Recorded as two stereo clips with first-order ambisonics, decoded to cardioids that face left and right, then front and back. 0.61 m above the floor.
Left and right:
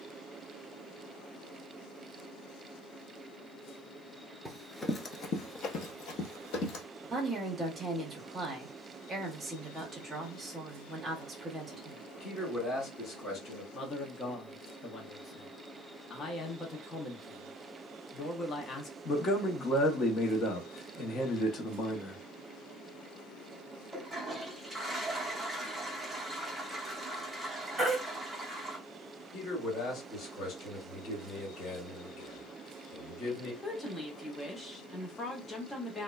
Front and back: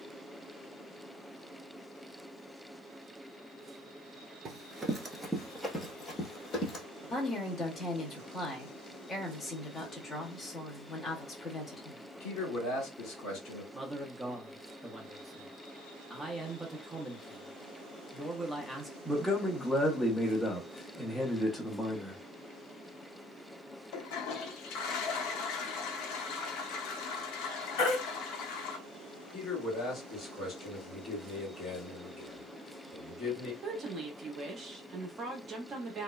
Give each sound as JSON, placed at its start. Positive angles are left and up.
{"t": 4.5, "sound": "running footsteps", "azimuth_deg": -155, "distance_m": 0.6}
{"t": 7.0, "sound": "a woman speaking", "azimuth_deg": -45, "distance_m": 0.8}
{"t": 12.2, "sound": "a man speaking", "azimuth_deg": 30, "distance_m": 1.5}
{"t": 13.7, "sound": "a man speaking", "azimuth_deg": 100, "distance_m": 0.6}
{"t": 19.1, "sound": "a man speaking", "azimuth_deg": 85, "distance_m": 0.7}
{"t": 23.9, "sound": "a toilet flushing", "azimuth_deg": -5, "distance_m": 0.5}
{"t": 27.8, "sound": "a baby crying", "azimuth_deg": -10, "distance_m": 1.3}
{"t": 29.3, "sound": "a man speaking", "azimuth_deg": 60, "distance_m": 1.7}
{"t": 33.6, "sound": "a woman speaking", "azimuth_deg": 155, "distance_m": 0.7}